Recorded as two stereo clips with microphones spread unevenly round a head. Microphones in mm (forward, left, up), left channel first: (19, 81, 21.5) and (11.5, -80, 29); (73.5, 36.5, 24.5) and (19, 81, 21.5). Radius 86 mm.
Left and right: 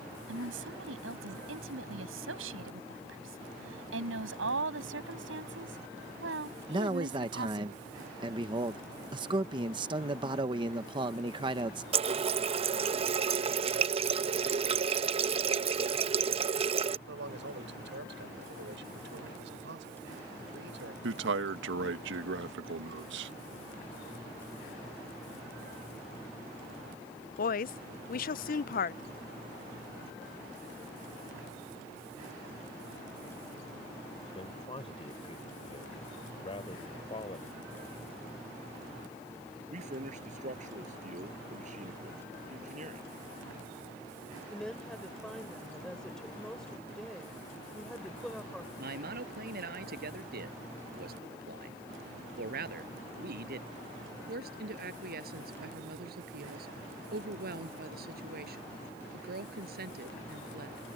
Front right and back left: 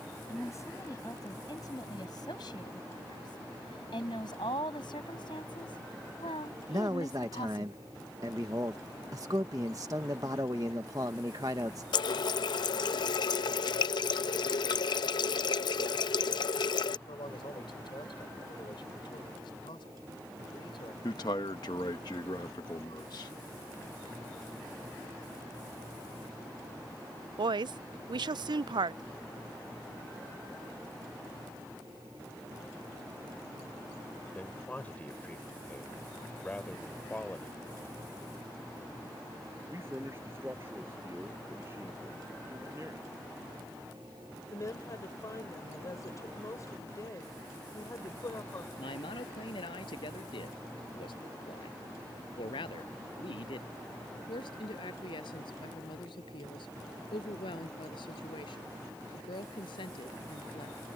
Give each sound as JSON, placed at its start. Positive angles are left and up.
{"t": 0.3, "sound": "a woman speaking", "azimuth_deg": -110}
{"t": 6.7, "sound": "a man speaking", "azimuth_deg": -155}
{"t": 11.9, "sound": "a running tap", "azimuth_deg": -40}
{"t": 17.1, "sound": "a man speaking", "azimuth_deg": -80}
{"t": 21.0, "sound": "a man speaking", "azimuth_deg": -90}
{"t": 27.4, "sound": "a woman speaking", "azimuth_deg": 130}
{"t": 34.4, "sound": "a man speaking", "azimuth_deg": 30}
{"t": 39.7, "sound": "a man speaking", "azimuth_deg": -140}
{"t": 44.5, "sound": "a woman speaking", "azimuth_deg": 0}
{"t": 48.8, "sound": "a man speaking", "azimuth_deg": -60}
{"t": 54.3, "sound": "a woman speaking", "azimuth_deg": -60}